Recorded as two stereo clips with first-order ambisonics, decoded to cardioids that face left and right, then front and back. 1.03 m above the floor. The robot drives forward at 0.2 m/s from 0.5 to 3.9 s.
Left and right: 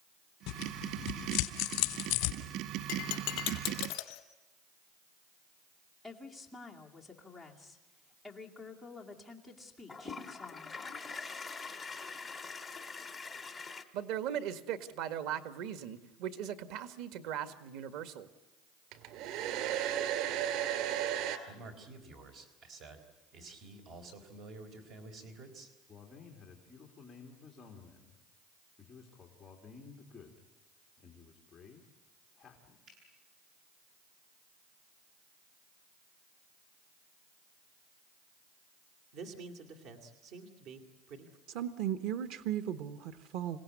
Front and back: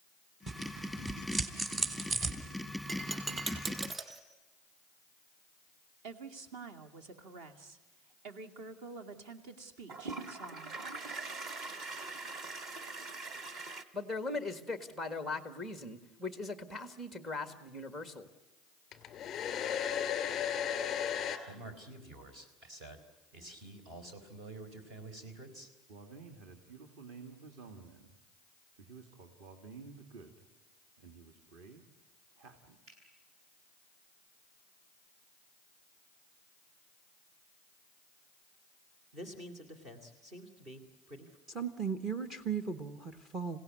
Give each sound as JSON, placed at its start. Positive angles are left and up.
{"t": 0.5, "sound": "tearing paper", "azimuth_deg": 110, "distance_m": 2.5}
{"t": 2.9, "sound": "breaking glass", "azimuth_deg": 105, "distance_m": 2.5}
{"t": 6.0, "sound": "a woman speaking", "azimuth_deg": 180, "distance_m": 2.5}
{"t": 9.9, "sound": "a toilet flushing", "azimuth_deg": 160, "distance_m": 1.0}
{"t": 13.9, "sound": "a man speaking", "azimuth_deg": -100, "distance_m": 1.7}
{"t": 18.9, "sound": "a hair dryer", "azimuth_deg": -60, "distance_m": 2.0}
{"t": 21.5, "sound": "a man speaking", "azimuth_deg": -135, "distance_m": 4.0}
{"t": 25.9, "sound": "a man speaking", "azimuth_deg": 165, "distance_m": 2.5}
{"t": 32.9, "sound": "a finger snap", "azimuth_deg": -140, "distance_m": 9.5}
{"t": 39.1, "sound": "a man speaking", "azimuth_deg": -125, "distance_m": 2.5}
{"t": 41.5, "sound": "a woman speaking", "azimuth_deg": -110, "distance_m": 1.1}